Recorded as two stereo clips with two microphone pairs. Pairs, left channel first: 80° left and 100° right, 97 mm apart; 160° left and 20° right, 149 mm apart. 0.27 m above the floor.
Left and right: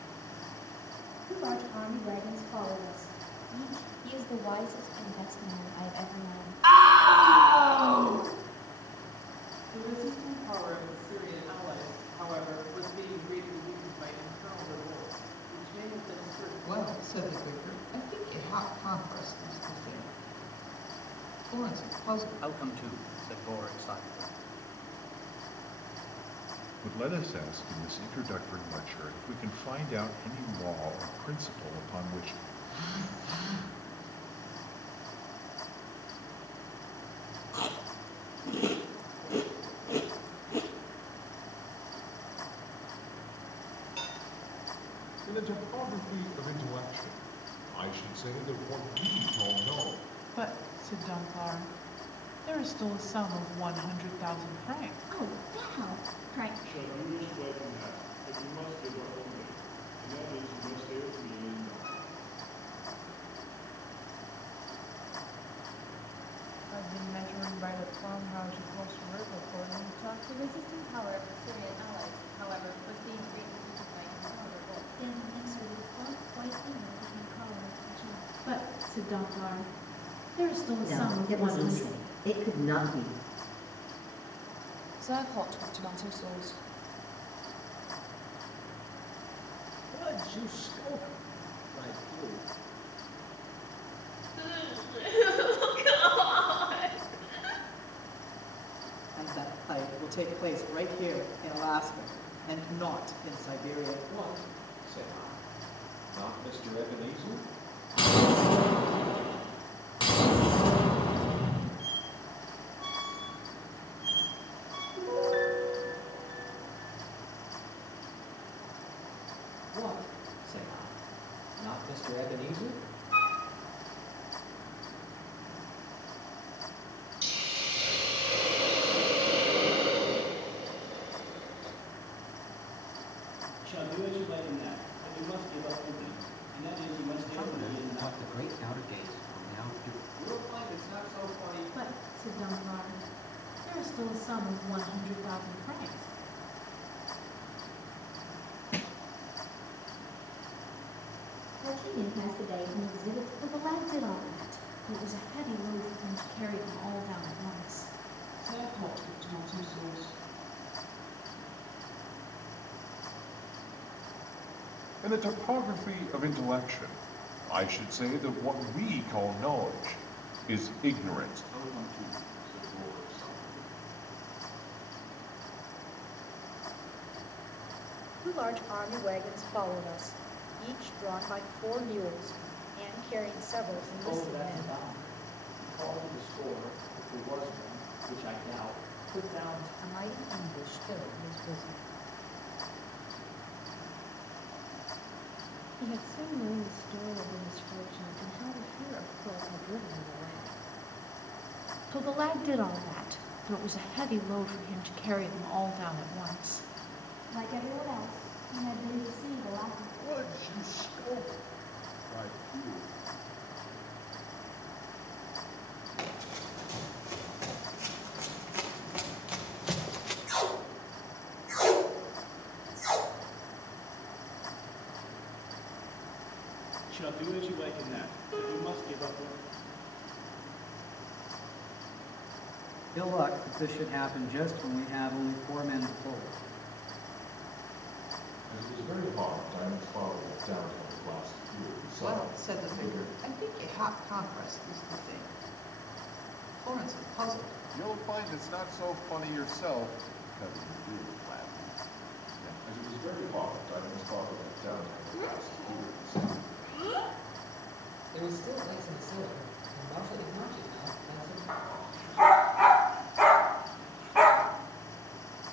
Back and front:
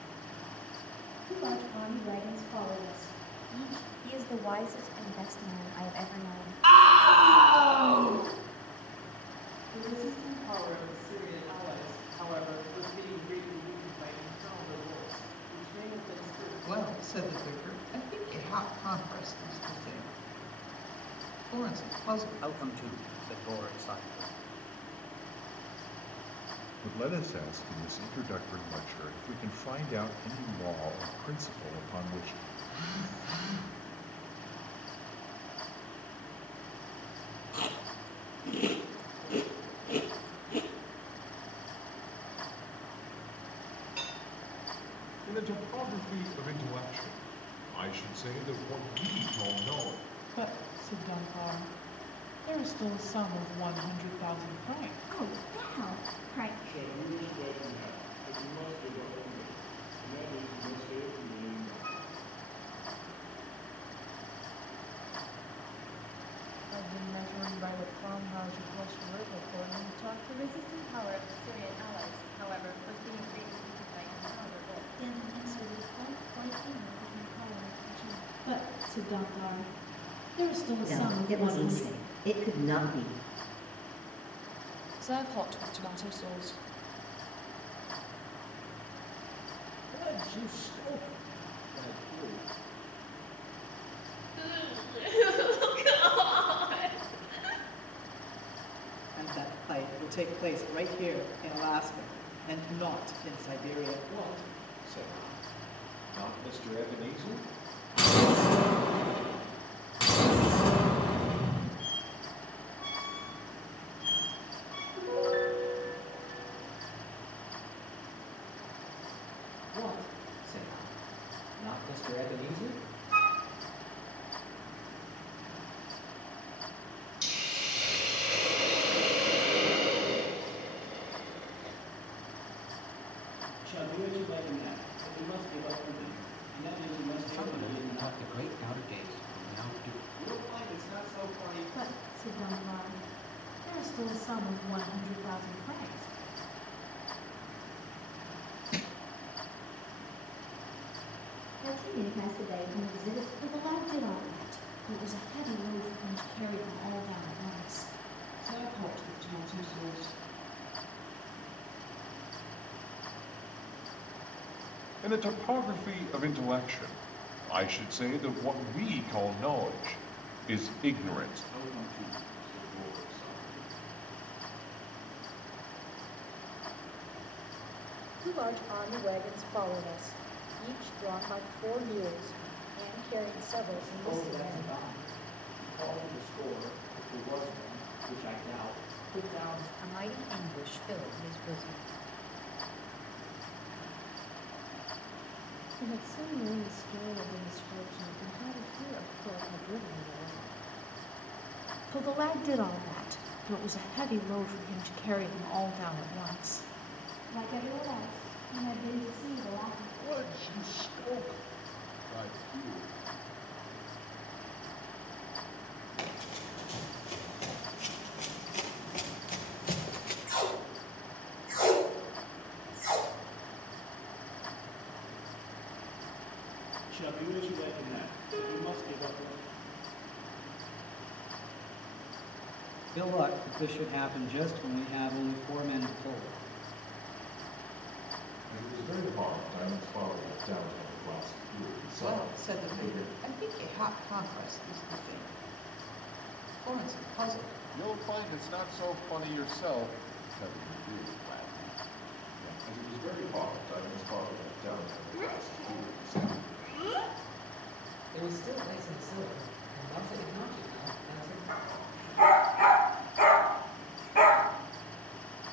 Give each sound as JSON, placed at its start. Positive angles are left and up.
{"t": 1.3, "sound": "a woman speaking", "azimuth_deg": -150, "distance_m": 6.0}
{"t": 4.0, "sound": "a woman speaking", "azimuth_deg": 85, "distance_m": 1.6}
{"t": 6.6, "sound": "a scream", "azimuth_deg": -65, "distance_m": 2.5}
{"t": 9.7, "sound": "a woman speaking", "azimuth_deg": -90, "distance_m": 2.5}
{"t": 16.6, "sound": "a woman speaking", "azimuth_deg": 105, "distance_m": 2.5}
{"t": 22.4, "sound": "a man speaking", "azimuth_deg": 115, "distance_m": 1.1}
{"t": 26.8, "sound": "a man speaking", "azimuth_deg": -155, "distance_m": 1.1}
{"t": 32.5, "sound": "a phone buzzing", "azimuth_deg": -105, "distance_m": 9.5}
{"t": 37.5, "sound": "chewing", "azimuth_deg": 140, "distance_m": 1.4}
{"t": 44.0, "sound": "dishes clattering", "azimuth_deg": -105, "distance_m": 5.0}
{"t": 45.3, "sound": "a man speaking", "azimuth_deg": 110, "distance_m": 2.5}
{"t": 49.0, "sound": "a clink", "azimuth_deg": -120, "distance_m": 4.5}
{"t": 50.4, "sound": "a woman speaking", "azimuth_deg": 170, "distance_m": 1.8}
{"t": 55.1, "sound": "a woman speaking", "azimuth_deg": -130, "distance_m": 2.5}
{"t": 56.6, "sound": "a man speaking", "azimuth_deg": 170, "distance_m": 8.0}
{"t": 61.8, "sound": "a flute", "azimuth_deg": -130, "distance_m": 1.9}
{"t": 66.7, "sound": "a woman speaking", "azimuth_deg": 25, "distance_m": 1.1}
{"t": 70.3, "sound": "a woman speaking", "azimuth_deg": -95, "distance_m": 1.4}
{"t": 75.0, "sound": "a woman speaking", "azimuth_deg": -65, "distance_m": 2.0}
{"t": 78.5, "sound": "a woman speaking", "azimuth_deg": -170, "distance_m": 4.5}
{"t": 80.8, "sound": "a woman speaking", "azimuth_deg": 145, "distance_m": 4.0}
{"t": 85.0, "sound": "a woman speaking", "azimuth_deg": -110, "distance_m": 1.3}
{"t": 89.9, "sound": "a man speaking", "azimuth_deg": 160, "distance_m": 3.0}
{"t": 94.4, "sound": "crying", "azimuth_deg": 150, "distance_m": 4.0}
{"t": 99.2, "sound": "a woman speaking", "azimuth_deg": 135, "distance_m": 3.0}
{"t": 104.1, "sound": "a man speaking", "azimuth_deg": -115, "distance_m": 7.0}
{"t": 108.0, "sound": "an explosion", "azimuth_deg": 105, "distance_m": 2.5}
{"t": 111.8, "sound": "a squeak", "azimuth_deg": -120, "distance_m": 8.5}
{"t": 115.0, "sound": "a piano", "azimuth_deg": -85, "distance_m": 4.0}
{"t": 119.7, "sound": "a man speaking", "azimuth_deg": -130, "distance_m": 5.5}
{"t": 123.1, "sound": "a flute", "azimuth_deg": 85, "distance_m": 1.7}
{"t": 127.2, "sound": "a hiss", "azimuth_deg": -110, "distance_m": 7.0}
{"t": 133.6, "sound": "a man speaking", "azimuth_deg": -140, "distance_m": 6.5}
{"t": 137.2, "sound": "a man speaking", "azimuth_deg": 125, "distance_m": 2.0}
{"t": 140.2, "sound": "a man speaking", "azimuth_deg": -115, "distance_m": 7.5}
{"t": 141.7, "sound": "a woman speaking", "azimuth_deg": -135, "distance_m": 3.0}
{"t": 148.7, "sound": "crushing", "azimuth_deg": 150, "distance_m": 0.7}
{"t": 151.6, "sound": "a woman speaking", "azimuth_deg": -125, "distance_m": 6.0}
{"t": 153.4, "sound": "a woman speaking", "azimuth_deg": -160, "distance_m": 5.5}
{"t": 158.4, "sound": "a woman speaking", "azimuth_deg": -80, "distance_m": 6.0}
{"t": 165.0, "sound": "a man speaking", "azimuth_deg": -100, "distance_m": 1.2}
{"t": 171.5, "sound": "a man speaking", "azimuth_deg": -120, "distance_m": 8.0}
{"t": 178.2, "sound": "a woman speaking", "azimuth_deg": -25, "distance_m": 1.0}
{"t": 183.7, "sound": "a man speaking", "azimuth_deg": -140, "distance_m": 8.5}
{"t": 189.8, "sound": "a woman speaking", "azimuth_deg": 75, "distance_m": 1.2}
{"t": 195.8, "sound": "a woman speaking", "azimuth_deg": -165, "distance_m": 1.1}
{"t": 201.9, "sound": "a woman speaking", "azimuth_deg": -150, "distance_m": 1.0}
{"t": 207.3, "sound": "a woman speaking", "azimuth_deg": -150, "distance_m": 2.0}
{"t": 210.0, "sound": "a man speaking", "azimuth_deg": 120, "distance_m": 1.5}
{"t": 216.0, "sound": "running footsteps", "azimuth_deg": -150, "distance_m": 6.0}
{"t": 220.3, "sound": "tape being pulled", "azimuth_deg": 165, "distance_m": 3.0}
{"t": 226.9, "sound": "a man speaking", "azimuth_deg": 160, "distance_m": 4.0}
{"t": 228.3, "sound": "a piano", "azimuth_deg": 165, "distance_m": 3.0}
{"t": 232.9, "sound": "a man speaking", "azimuth_deg": 135, "distance_m": 1.5}
{"t": 238.5, "sound": "a man speaking", "azimuth_deg": -80, "distance_m": 6.0}
{"t": 242.0, "sound": "a woman speaking", "azimuth_deg": -70, "distance_m": 1.8}
{"t": 247.7, "sound": "a man speaking", "azimuth_deg": 120, "distance_m": 1.2}
{"t": 252.7, "sound": "a man speaking", "azimuth_deg": -110, "distance_m": 7.5}
{"t": 255.1, "sound": "a child speaking", "azimuth_deg": 115, "distance_m": 3.5}
{"t": 258.1, "sound": "a man speaking", "azimuth_deg": -85, "distance_m": 5.0}
{"t": 261.5, "sound": "a dog barking", "azimuth_deg": 175, "distance_m": 2.0}